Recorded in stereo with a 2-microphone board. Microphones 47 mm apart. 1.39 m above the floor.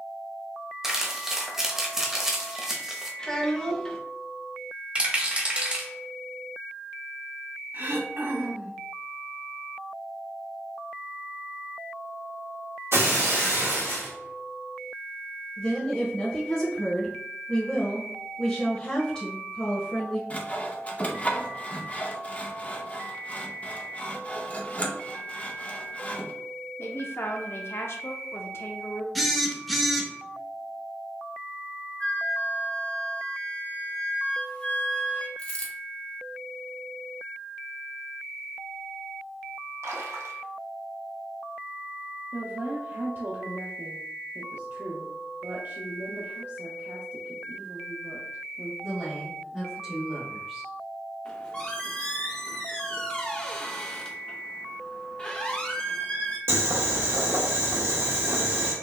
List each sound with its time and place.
0.8 s crumpling: 10° right (ahead or behind), 0.8 m
3.2 s a child speaking: 10° left (ahead or behind), 0.9 m
5.0 s a rattle: 25° right (ahead or behind), 1.1 m
7.7 s throat clearing: 50° right (ahead or behind), 0.7 m
12.9 s breaking glass: 60° right (ahead or behind), 1.1 m
15.6 s a woman speaking: 20° left (ahead or behind), 1.2 m
20.3 s sawing: 30° left (ahead or behind), 0.5 m
26.8 s a man speaking: 60° left (ahead or behind), 0.6 m
29.1 s a phone buzzing: centre (ahead or behind), 0.6 m
32.0 s a flute: 30° left (ahead or behind), 0.6 m
35.4 s a dropped coin: 20° left (ahead or behind), 1.2 m
39.8 s a splash: 75° right (ahead or behind), 0.6 m
42.3 s a woman speaking: 65° right (ahead or behind), 0.6 m
48.8 s a woman speaking: 15° right (ahead or behind), 1.4 m
51.2 s a squeak: 20° left (ahead or behind), 0.8 m
56.5 s boiling: 65° right (ahead or behind), 1.1 m